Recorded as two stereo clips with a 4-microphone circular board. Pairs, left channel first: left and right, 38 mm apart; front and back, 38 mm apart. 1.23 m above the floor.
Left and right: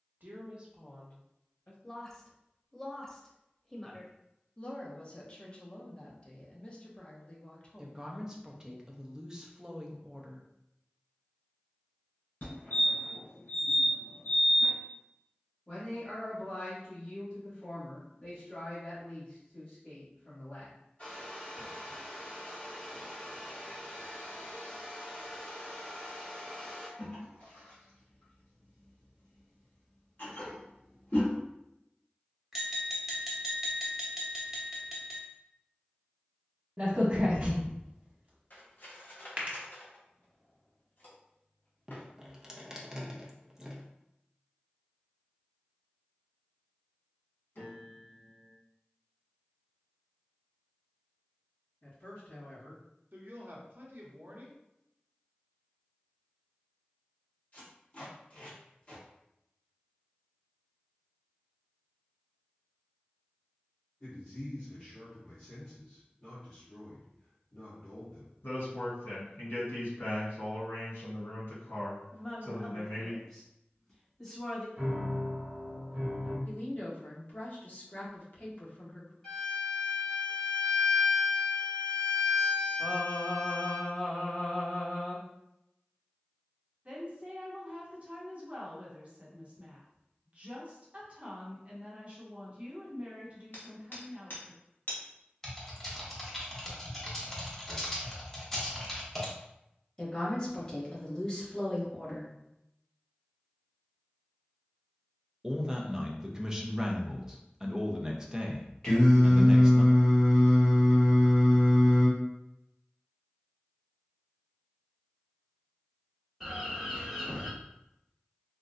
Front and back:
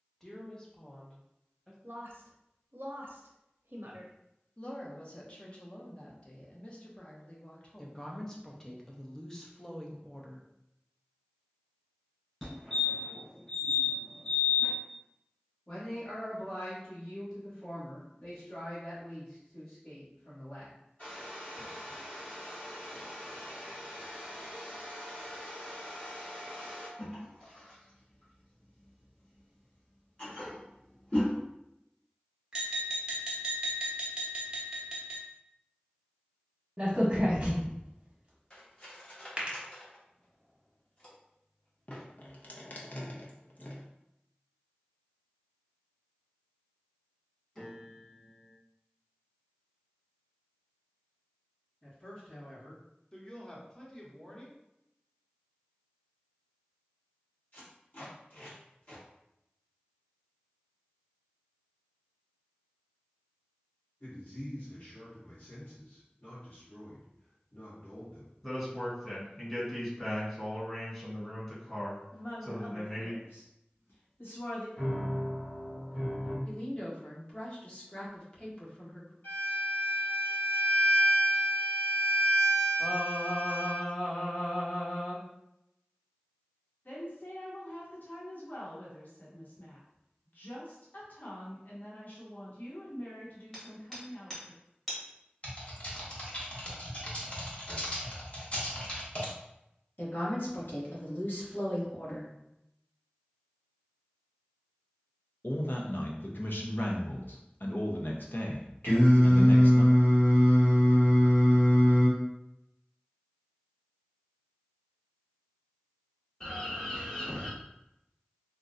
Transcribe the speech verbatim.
Dear Miss Pond, I've lost, lost," he muttered. Laura was at church alone that day, and Mister Brierly walked home. Their garments partake of the loose flowing order. When they are obliged to yield to the former, they strive at least to escape from the latter. Knuckle cracking. At first, however, so you'll have plenty of warning? The disease has sharpened my senses, not destroyed, not dulled them. Let us work then, and get these bags all arranged on the rim of the car, Among so that they may be... This is one of the... He leaned over and brushed a scrap of paper from her... Uh... Then say I will have the tongue as well, Withers, said Miss Mapp. Just a tongue, and then I shall want you and Mary to do some coming out for... Their garments partake of the loose flowing order. All that night the commission wrangled, and all the next day, and the next night.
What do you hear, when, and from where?
0.2 s a woman speaking: 80° right, 0.9 m; by 1.7 s 75° left, 1.4 m
1.8 s a woman speaking: 170° left, 0.6 m
4.6 s a woman speaking: 45° left, 0.7 m
7.8 s a woman speaking: 50° right, 0.5 m
12.4 s a fire alarm: 75° left, 2.0 m
15.7 s a man speaking: 30° left, 1.4 m
21.0 s a hair dryer: 40° left, 1.8 m
27.0 s a toilet flushing: 50° left, 1.6 m
32.5 s tapping: 160° right, 0.9 m
36.8 s a crack: 130° right, 0.9 m
38.5 s cutlery clinking: 60° left, 0.9 m
41.9 s dripping: 15° right, 0.5 m
47.5 s a piano: 70° left, 1.9 m
51.8 s a man speaking: 65° left, 2.0 m
53.1 s a woman speaking: 70° right, 0.8 m
57.5 s tape being pulled: 40° left, 1.6 m
64.0 s a man speaking: 40° left, 1.6 m
68.4 s a man speaking: 75° left, 1.6 m
72.1 s a woman speaking: 10° left, 1.5 m
74.8 s a piano: 45° right, 1.2 m
76.5 s a woman speaking: 55° left, 1.0 m
79.2 s a violin: 10° left, 1.5 m
82.8 s singing: 45° left, 1.3 m
86.8 s a woman speaking: 35° right, 0.9 m
93.5 s hammering: 75° left, 1.3 m
95.4 s typing on a keyboard: 20° left, 0.9 m
100.0 s a woman speaking: 25° left, 1.1 m
105.4 s a man speaking: 15° right, 0.6 m
108.8 s singing: 20° left, 1.4 m
116.4 s a bird: 15° right, 0.8 m